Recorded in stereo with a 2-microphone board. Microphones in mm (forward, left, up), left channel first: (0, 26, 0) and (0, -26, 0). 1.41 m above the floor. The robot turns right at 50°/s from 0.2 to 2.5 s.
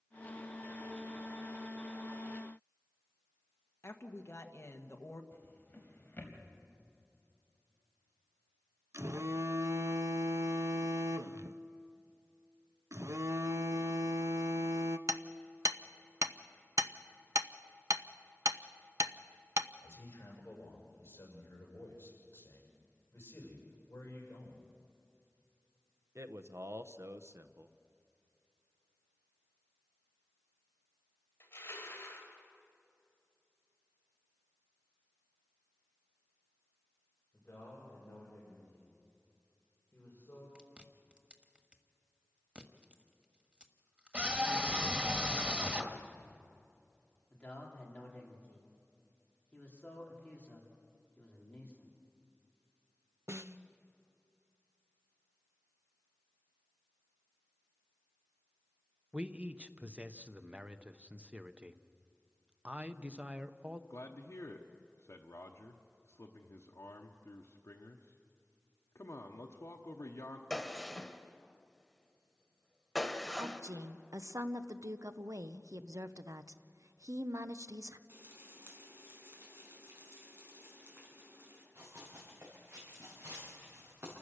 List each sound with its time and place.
3.8 s a woman speaking: 50° left (ahead or behind), 1.3 m
5.3 s a drawer: 35° left (ahead or behind), 3.5 m
8.9 s a phone buzzing: 65° right (ahead or behind), 0.6 m
15.1 s hammering: 70° right (ahead or behind), 0.6 m
19.8 s a man speaking: 50° left (ahead or behind), 7 m
26.1 s a man speaking: 60° right (ahead or behind), 0.8 m
31.4 s crushing: 50° left (ahead or behind), 4 m
37.3 s a man speaking: 35° left (ahead or behind), 5 m
40.5 s chewing: 20° right (ahead or behind), 1.5 m
44.1 s a scream: 25° right (ahead or behind), 1.9 m
47.3 s a man speaking: 25° left (ahead or behind), 3.5 m
53.3 s a snare drum: 55° right (ahead or behind), 0.7 m
59.1 s a man speaking: 25° right (ahead or behind), 0.8 m
63.9 s a man speaking: 65° left (ahead or behind), 1.1 m
70.5 s a gunshot: 5° left (ahead or behind), 1.3 m
73.4 s a woman speaking: 80° right, 0.7 m
78.1 s frying: 45° right (ahead or behind), 4.5 m
81.8 s running footsteps: 55° right (ahead or behind), 6 m; by 84.1 s 50° right (ahead or behind), 7 m